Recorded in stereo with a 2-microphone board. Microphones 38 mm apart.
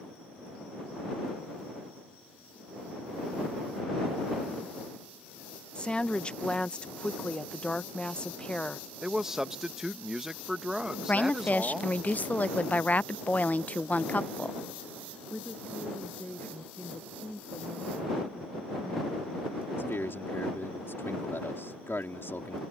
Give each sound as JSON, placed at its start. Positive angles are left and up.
{"t": 5.8, "sound": "a woman speaking", "side_deg": 25}
{"t": 9.0, "sound": "a man speaking", "side_deg": -10}
{"t": 11.1, "sound": "a woman speaking", "side_deg": 40}
{"t": 15.3, "sound": "a woman speaking", "side_deg": 55}
{"t": 19.8, "sound": "a man speaking", "side_deg": 85}